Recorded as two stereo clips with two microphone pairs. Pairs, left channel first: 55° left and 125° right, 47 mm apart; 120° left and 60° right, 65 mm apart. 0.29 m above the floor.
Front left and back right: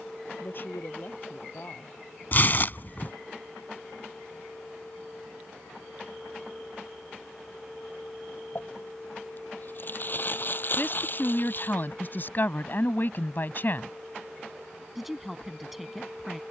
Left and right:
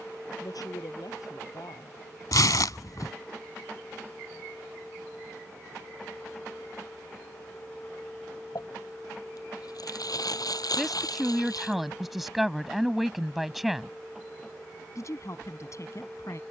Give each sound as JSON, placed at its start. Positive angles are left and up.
{"t": 0.4, "sound": "a woman speaking", "azimuth_deg": 95}
{"t": 2.3, "sound": "tearing paper", "azimuth_deg": 95}
{"t": 8.6, "sound": "crumpling", "azimuth_deg": 100}
{"t": 10.8, "sound": "a woman speaking", "azimuth_deg": 25}
{"t": 14.9, "sound": "a woman speaking", "azimuth_deg": 145}